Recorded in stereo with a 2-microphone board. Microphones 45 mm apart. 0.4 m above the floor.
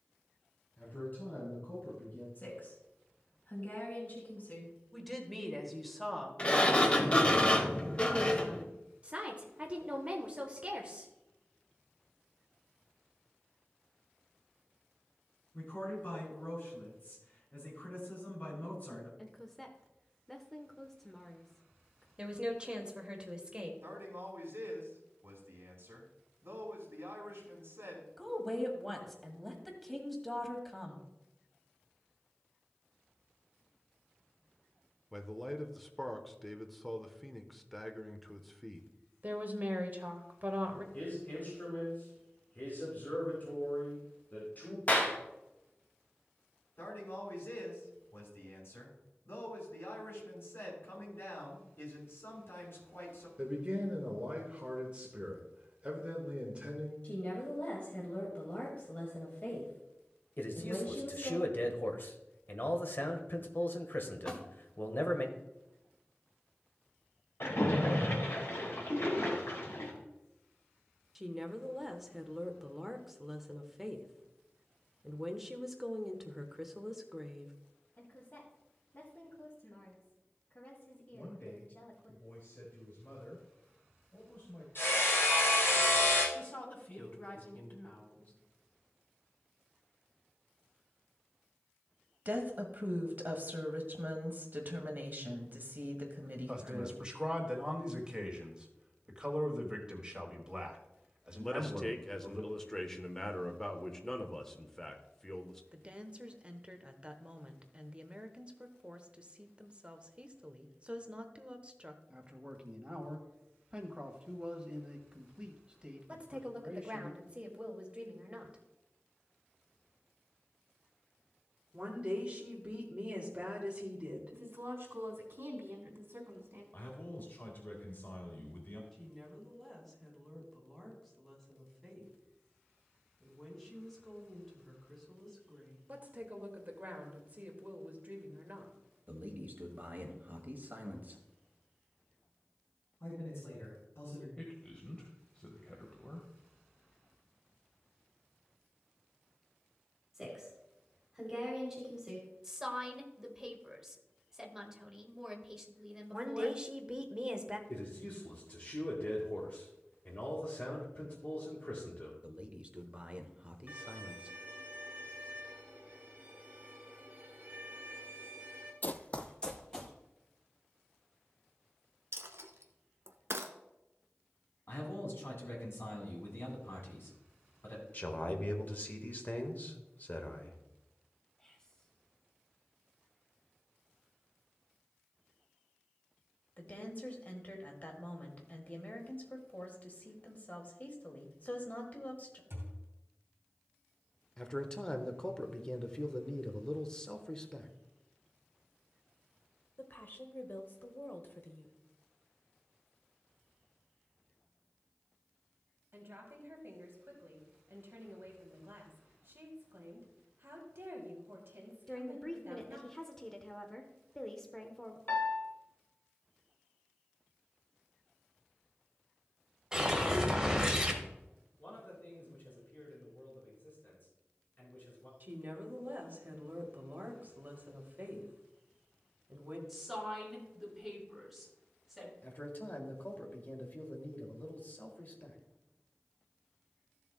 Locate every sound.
0.8 s a man speaking: 45° left (ahead or behind), 5.5 m
2.4 s a woman speaking: 40° left (ahead or behind), 3 m
4.9 s a woman speaking: centre (ahead or behind), 1.7 m
6.4 s a sliding door: 25° left (ahead or behind), 1.0 m
9.0 s a woman speaking: 30° right (ahead or behind), 0.9 m
15.5 s a man speaking: 40° left (ahead or behind), 5 m
19.2 s a woman speaking: 5° left (ahead or behind), 0.8 m
22.2 s a woman speaking: 20° right (ahead or behind), 1.6 m
23.8 s a man speaking: 65° right (ahead or behind), 3.5 m
28.2 s a woman speaking: centre (ahead or behind), 1.9 m
35.1 s a man speaking: centre (ahead or behind), 0.8 m
39.2 s a woman speaking: 40° right (ahead or behind), 1.3 m
40.9 s a man speaking: 45° left (ahead or behind), 4 m
44.9 s a clap: 40° left (ahead or behind), 1.9 m
46.8 s a man speaking: 60° left (ahead or behind), 5 m
53.4 s a man speaking: 30° right (ahead or behind), 1.3 m
57.0 s a woman speaking: 35° left (ahead or behind), 1.9 m
60.4 s a man speaking: 50° left (ahead or behind), 1.3 m
64.2 s a splash: 20° left (ahead or behind), 1.7 m
67.4 s a splash: 70° left (ahead or behind), 3 m
71.2 s a woman speaking: 5° right (ahead or behind), 0.9 m
78.0 s a woman speaking: 45° left (ahead or behind), 2.5 m
81.1 s a man speaking: 45° left (ahead or behind), 3 m
84.8 s hammering: 60° left (ahead or behind), 4 m
86.3 s a woman speaking: 45° left (ahead or behind), 3 m
92.2 s a woman speaking: 45° right (ahead or behind), 1.7 m
96.5 s a man speaking: 25° right (ahead or behind), 1.7 m
101.4 s a man speaking: 10° left (ahead or behind), 0.9 m
105.7 s a woman speaking: 25° right (ahead or behind), 0.9 m
112.1 s a man speaking: 25° right (ahead or behind), 1.6 m
116.1 s a woman speaking: 30° right (ahead or behind), 1.8 m
121.7 s a woman speaking: 30° right (ahead or behind), 1.6 m
124.3 s a woman speaking: 65° right (ahead or behind), 3 m
126.7 s a man speaking: 45° left (ahead or behind), 1.9 m
128.9 s a woman speaking: 5° left (ahead or behind), 3 m
135.9 s a woman speaking: 40° right (ahead or behind), 1.5 m
139.1 s a man speaking: 45° right (ahead or behind), 1.8 m
143.0 s a man speaking: 65° left (ahead or behind), 3.5 m
144.4 s a man speaking: 25° left (ahead or behind), 1.4 m
150.1 s a woman speaking: 10° right (ahead or behind), 2.5 m
152.4 s a woman speaking: 10° right (ahead or behind), 1.4 m
156.1 s a woman speaking: 20° right (ahead or behind), 1.0 m
157.7 s a man speaking: 40° left (ahead or behind), 1.9 m
162.2 s a man speaking: 30° right (ahead or behind), 1.0 m
163.7 s a violin: 45° right (ahead or behind), 1.9 m
168.8 s running footsteps: 40° left (ahead or behind), 0.5 m; by 169.9 s 15° left (ahead or behind), 1.8 m
172.1 s a dropped coin: 80° right, 0.9 m
174.7 s a man speaking: 65° left (ahead or behind), 3.5 m
177.9 s a man speaking: 40° left (ahead or behind), 1.3 m
181.4 s whispering: 15° left (ahead or behind), 2 m
186.6 s a woman speaking: 40° left (ahead or behind), 1.8 m
192.5 s a thud: 80° right, 3 m
194.4 s a man speaking: 15° left (ahead or behind), 0.9 m
199.8 s a woman speaking: 50° left (ahead or behind), 1.2 m
205.9 s a woman speaking: 65° right (ahead or behind), 2.5 m
211.9 s a woman speaking: 10° left (ahead or behind), 0.9 m
215.1 s a piano: 50° left (ahead or behind), 1.4 m
219.7 s a whoosh: 15° right (ahead or behind), 1.4 m
221.6 s a man speaking: 50° left (ahead or behind), 4 m
225.2 s a woman speaking: 50° right (ahead or behind), 1.9 m
229.7 s a woman speaking: 5° right (ahead or behind), 4.5 m
232.2 s a man speaking: 45° left (ahead or behind), 1.8 m